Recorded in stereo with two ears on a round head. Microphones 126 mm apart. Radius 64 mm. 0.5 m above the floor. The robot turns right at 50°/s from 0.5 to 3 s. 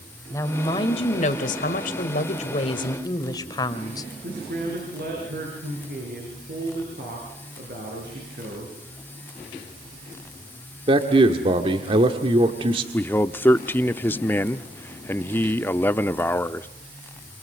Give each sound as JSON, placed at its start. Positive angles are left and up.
{"t": 0.3, "sound": "a woman speaking", "azimuth_deg": 20, "distance_m": 2.5}
{"t": 4.2, "sound": "a man speaking", "side_deg": -75, "distance_m": 7.5}
{"t": 10.9, "sound": "a man speaking", "side_deg": -35, "distance_m": 1.6}
{"t": 12.9, "sound": "a man speaking", "side_deg": 15, "distance_m": 0.7}